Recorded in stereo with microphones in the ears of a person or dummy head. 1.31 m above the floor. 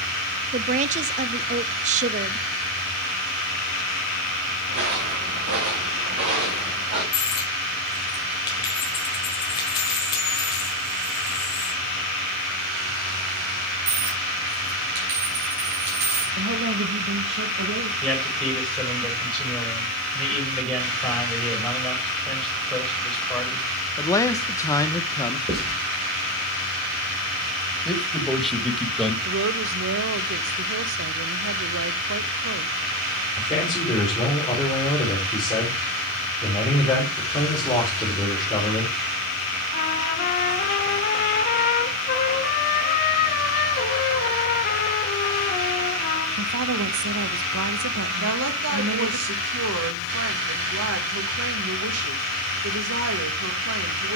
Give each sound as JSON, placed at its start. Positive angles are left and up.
{"t": 0.5, "sound": "a woman speaking", "side_deg": -35, "distance_m": 0.5}
{"t": 4.7, "sound": "footsteps", "side_deg": -45, "distance_m": 4.0}
{"t": 7.1, "sound": "a dropped coin", "side_deg": 25, "distance_m": 1.4}
{"t": 13.9, "sound": "a dropped coin", "side_deg": -50, "distance_m": 4.0}
{"t": 16.4, "sound": "a man speaking", "side_deg": -55, "distance_m": 1.2}
{"t": 18.0, "sound": "a man speaking", "side_deg": 5, "distance_m": 5.0}
{"t": 24.0, "sound": "a man speaking", "side_deg": 20, "distance_m": 0.8}
{"t": 25.5, "sound": "writing", "side_deg": -25, "distance_m": 4.5}
{"t": 27.9, "sound": "a man speaking", "side_deg": 0, "distance_m": 1.5}
{"t": 29.2, "sound": "a woman speaking", "side_deg": -70, "distance_m": 0.7}
{"t": 33.4, "sound": "a man speaking", "side_deg": 20, "distance_m": 4.0}
{"t": 39.7, "sound": "a trumpet", "side_deg": 50, "distance_m": 1.6}
{"t": 46.4, "sound": "a woman speaking", "side_deg": -70, "distance_m": 0.8}
{"t": 48.2, "sound": "a woman speaking", "side_deg": -75, "distance_m": 1.9}